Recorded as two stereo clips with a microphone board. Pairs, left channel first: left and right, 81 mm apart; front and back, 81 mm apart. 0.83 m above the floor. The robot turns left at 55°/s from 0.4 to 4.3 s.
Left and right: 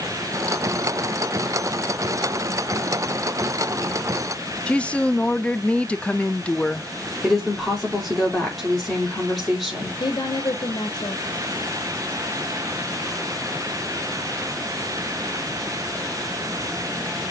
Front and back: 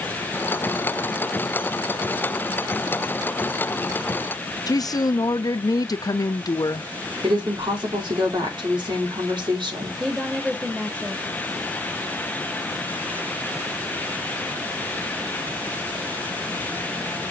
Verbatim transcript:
Ji-soon ordered me to come in to her. It is impossible to go back to the same conversation. We've done everything natural.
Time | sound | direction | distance
4.7 | a woman speaking | 20° left | 0.6 m
7.2 | a woman speaking | straight behind | 4 m
10.0 | a woman speaking | 105° left | 1.6 m